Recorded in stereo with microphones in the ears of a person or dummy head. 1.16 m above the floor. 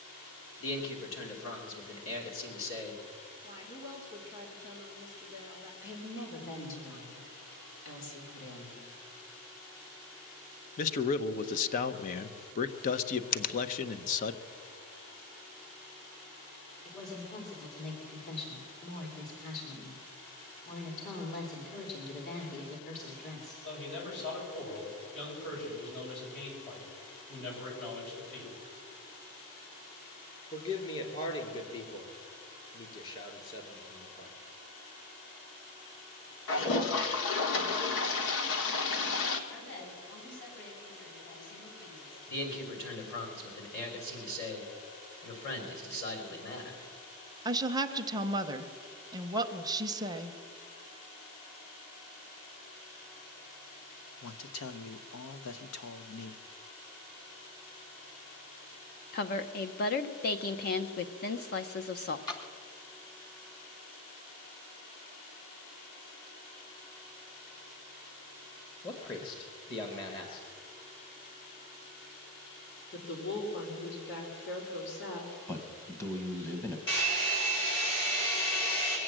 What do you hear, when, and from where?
0.6 s a man speaking: 80° left, 2.5 m
3.4 s a woman speaking: 80° left, 2.5 m
5.8 s a woman speaking: 75° left (ahead or behind), 4 m
10.8 s a man speaking: 50° left (ahead or behind), 0.8 m
13.3 s a finger snap: 45° left (ahead or behind), 0.8 m
16.9 s a woman speaking: 45° left (ahead or behind), 2.5 m
23.6 s a man speaking: 65° left (ahead or behind), 7 m
30.5 s a man speaking: 30° left (ahead or behind), 4 m
36.5 s a toilet flushing: 70° left (ahead or behind), 1.4 m
39.5 s a woman speaking: 65° left (ahead or behind), 8 m
42.3 s a man speaking: 50° left (ahead or behind), 3.5 m
47.5 s a woman speaking: 20° right (ahead or behind), 0.8 m
54.2 s a man speaking: 75° left (ahead or behind), 0.9 m
59.1 s a woman speaking: 55° left (ahead or behind), 0.9 m
62.3 s a splash: 15° left (ahead or behind), 1.6 m
68.8 s a man speaking: 25° left (ahead or behind), 1.5 m
72.9 s a woman speaking: 65° left (ahead or behind), 3.5 m
75.5 s a man speaking: 20° left (ahead or behind), 1.4 m
76.9 s a hair dryer: 70° left (ahead or behind), 5 m